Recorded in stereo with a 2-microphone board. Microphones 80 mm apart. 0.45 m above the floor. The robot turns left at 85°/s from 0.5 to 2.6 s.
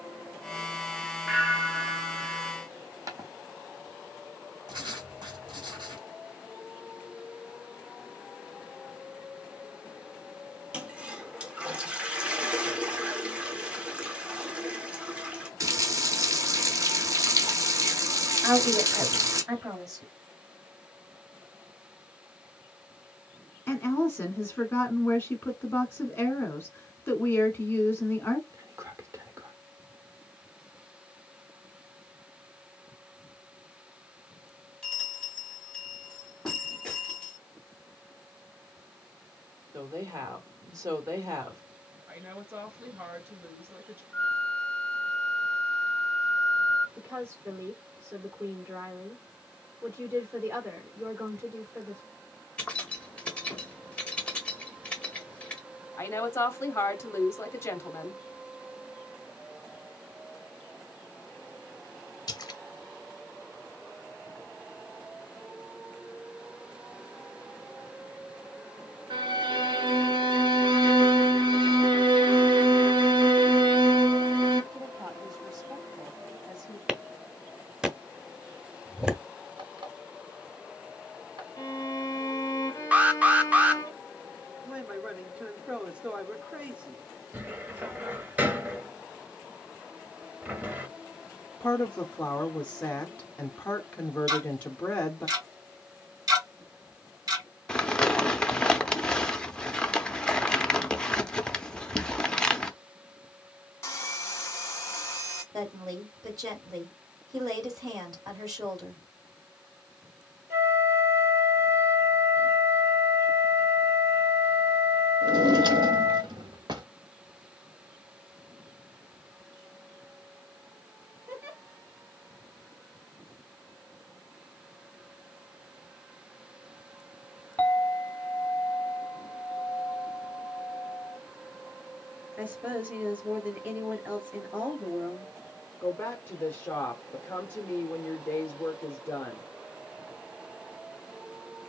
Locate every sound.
1.3 s a bell: straight ahead, 1.4 m; by 2.5 s 110° right, 1.4 m
3.1 s footsteps: 45° right (ahead or behind), 1.0 m
4.7 s writing: 70° right (ahead or behind), 2.5 m
10.7 s a toilet flushing: 15° right (ahead or behind), 0.7 m
15.6 s a running tap: 45° right (ahead or behind), 0.7 m
18.4 s a woman speaking: 45° right (ahead or behind), 2.5 m
23.7 s a woman speaking: 20° left (ahead or behind), 1.3 m
28.5 s whispering: 35° right (ahead or behind), 1.1 m
34.8 s a bell: 5° left (ahead or behind), 1.8 m
39.7 s a woman speaking: 45° right (ahead or behind), 1.6 m
42.1 s a woman speaking: 30° right (ahead or behind), 2.0 m
44.1 s a flute: 10° left (ahead or behind), 0.5 m
47.0 s a woman speaking: 35° right (ahead or behind), 1.3 m
52.6 s keys jangling: 15° left (ahead or behind), 1.3 m
56.0 s a woman speaking: 30° left (ahead or behind), 1.1 m
62.3 s a splash: 55° left (ahead or behind), 1.7 m
69.1 s a violin: 80° right, 1.4 m
74.7 s a woman speaking: 45° right (ahead or behind), 2.5 m
76.9 s a clap: 10° right (ahead or behind), 0.8 m
79.6 s an alarm clock: 85° right, 1.7 m
81.6 s a violin: 40° left (ahead or behind), 1.6 m
82.9 s an alarm: 20° right (ahead or behind), 0.6 m
84.6 s a man speaking: 15° right (ahead or behind), 0.8 m
87.3 s a cupboard door: 25° right (ahead or behind), 0.9 m
91.6 s a woman speaking: 15° left (ahead or behind), 0.8 m
94.3 s ticking: 50° right (ahead or behind), 2.0 m
97.7 s crumpling: 10° left (ahead or behind), 0.6 m
103.8 s sawing: 35° left (ahead or behind), 1.3 m
105.5 s a woman speaking: 50° right (ahead or behind), 2.5 m
110.5 s a flute: 35° right (ahead or behind), 0.8 m
115.2 s a drawer: 70° right (ahead or behind), 1.0 m
121.3 s a giggle: 25° right (ahead or behind), 2.5 m
127.6 s a clink: 25° left (ahead or behind), 1.6 m
132.4 s a woman speaking: 25° right (ahead or behind), 2.5 m
135.8 s a woman speaking: 20° left (ahead or behind), 0.9 m